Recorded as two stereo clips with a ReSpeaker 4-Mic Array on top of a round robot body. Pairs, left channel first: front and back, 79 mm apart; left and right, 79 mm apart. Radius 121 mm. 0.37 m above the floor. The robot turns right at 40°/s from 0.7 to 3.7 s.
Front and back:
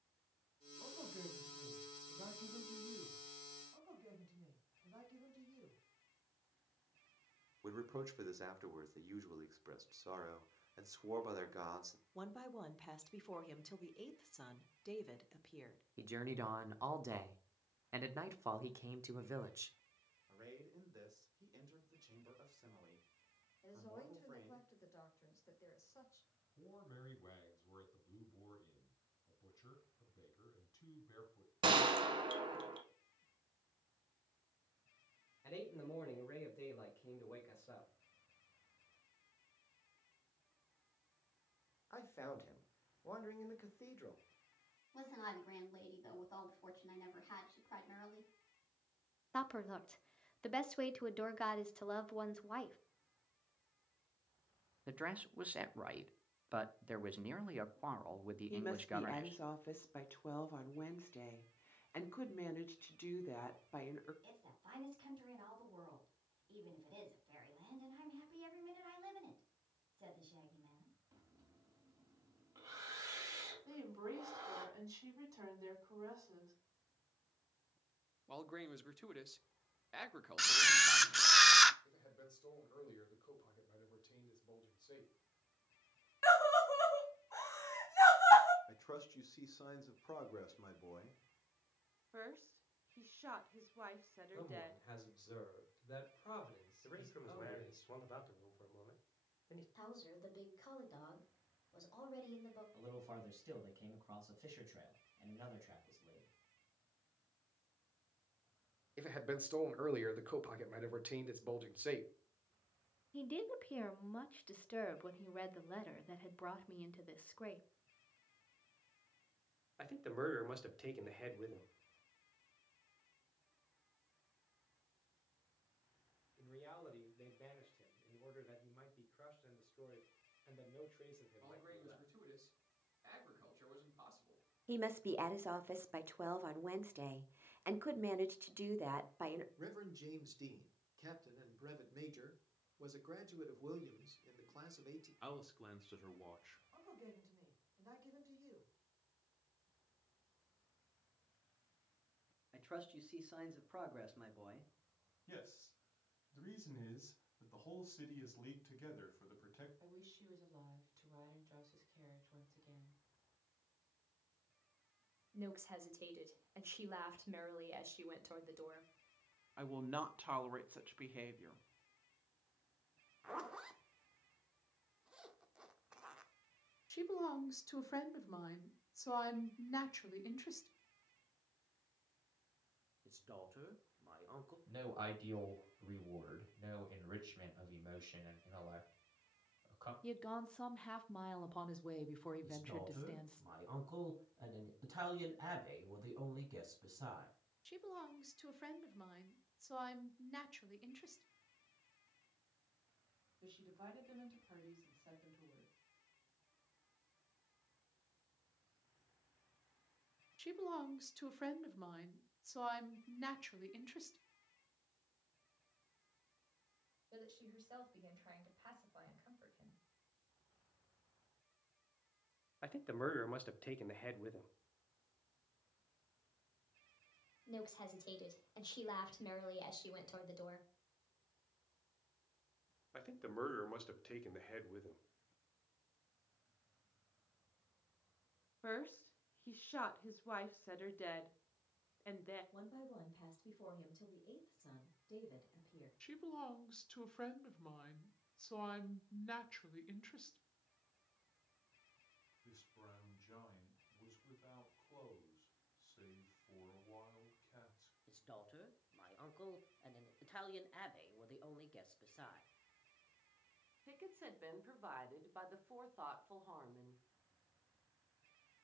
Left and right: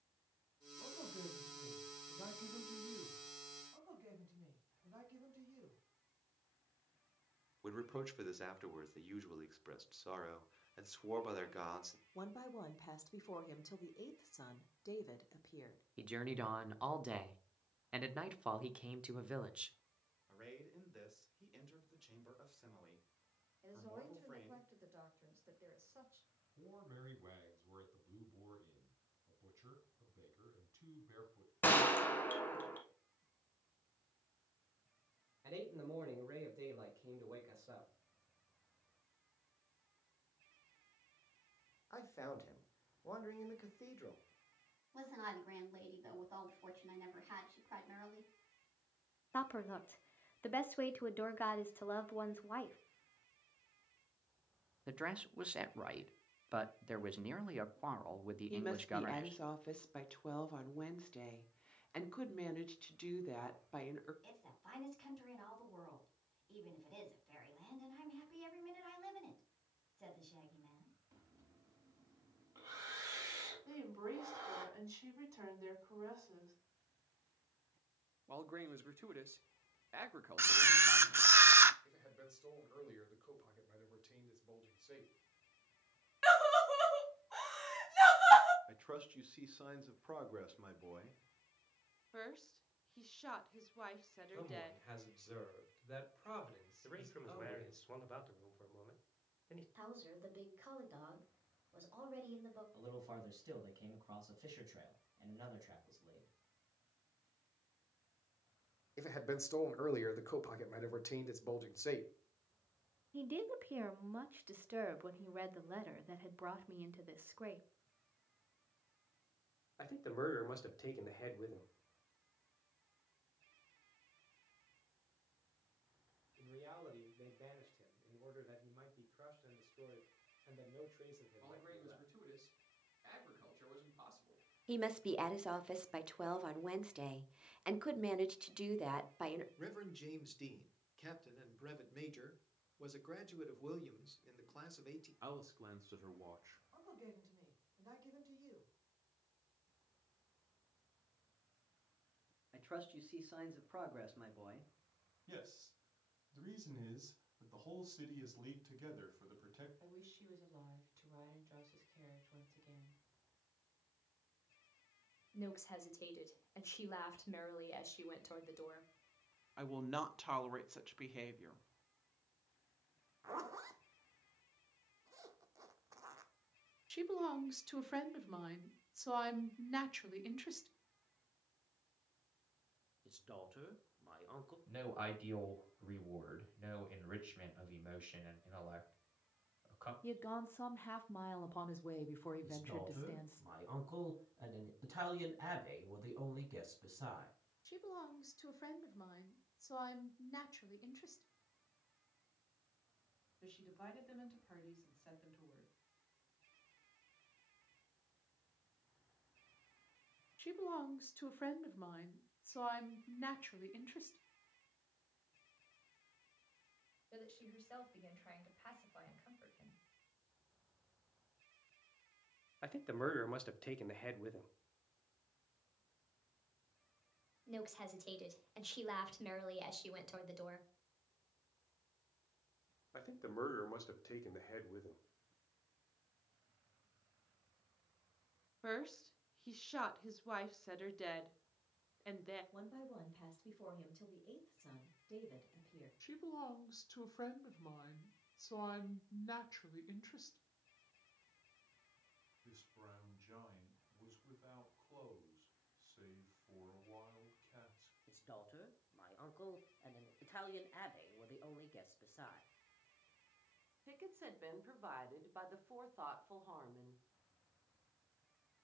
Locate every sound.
0.8 s a man speaking: 100° left, 3 m; by 3.2 s 165° right, 3 m
3.7 s a man speaking: 150° right, 3.5 m
7.6 s a man speaking: 175° right, 1.1 m
12.2 s a woman speaking: 85° left, 1.1 m
16.0 s a man speaking: 160° right, 1.0 m
20.3 s a man speaking: 175° right, 2 m
23.6 s a woman speaking: 40° right, 2 m
26.6 s a man speaking: 35° right, 3.5 m
31.6 s a gunshot: 160° left, 0.9 m
35.4 s a man speaking: 45° right, 2 m
41.9 s a man speaking: 50° left, 1.5 m
44.9 s a woman speaking: 35° right, 3.5 m
49.3 s a woman speaking: 65° left, 0.9 m
54.9 s a man speaking: 140° right, 0.8 m
58.5 s a woman speaking: 25° left, 1.1 m
64.2 s a woman speaking: 175° left, 3 m
71.1 s breathing: 135° right, 3.5 m
73.7 s a woman speaking: 140° right, 3.5 m
78.3 s a man speaking: 90° right, 0.8 m
80.4 s a camera shutter: 90° right, 0.6 m
81.8 s a man speaking: 10° right, 2.5 m
86.2 s a scream: 5° left, 1.0 m
88.7 s a man speaking: 20° right, 1.2 m
92.1 s a woman speaking: 170° left, 0.9 m
94.3 s a man speaking: 5° left, 2.5 m
96.8 s a man speaking: 20° left, 1.7 m
99.8 s a woman speaking: 30° right, 3 m
102.7 s a man speaking: 130° right, 3.5 m
109.0 s a man speaking: 120° left, 1.2 m
113.1 s a woman speaking: 55° right, 1.0 m
119.8 s a man speaking: 100° left, 1.5 m
126.4 s a man speaking: 70° right, 1.7 m
131.4 s a man speaking: 140° right, 3.5 m
134.7 s a woman speaking: 155° right, 0.8 m
139.6 s a man speaking: straight behind, 1.6 m
145.2 s a man speaking: 95° right, 0.9 m
146.7 s a man speaking: 135° right, 3.5 m
152.5 s a man speaking: 130° right, 1.4 m
155.3 s a man speaking: 55° right, 3 m
159.8 s a woman speaking: 140° right, 4 m
165.3 s a woman speaking: 130° left, 1.4 m
169.6 s a woman speaking: 165° right, 0.8 m
173.2 s a zipper: 105° right, 1.0 m
176.9 s a woman speaking: 5° right, 1.2 m
183.1 s a man speaking: 165° right, 1.3 m
184.7 s a man speaking: 160° right, 3 m
190.0 s a woman speaking: 65° left, 0.8 m
192.4 s a man speaking: 135° right, 4 m
197.7 s a woman speaking: 90° left, 1.3 m
203.4 s a woman speaking: 170° left, 3 m
210.4 s a woman speaking: 90° left, 1.2 m
217.1 s a woman speaking: 165° left, 3.5 m
222.6 s a man speaking: 30° left, 0.9 m
227.5 s a woman speaking: straight ahead, 1.9 m
232.9 s a man speaking: 80° left, 1.3 m
238.6 s a woman speaking: 10° left, 0.8 m
242.5 s a woman speaking: 15° left, 2 m
246.0 s a woman speaking: 75° left, 1.2 m
252.4 s a man speaking: 45° right, 3 m
258.1 s a man speaking: 65° left, 1.0 m
263.9 s a woman speaking: 130° right, 1.6 m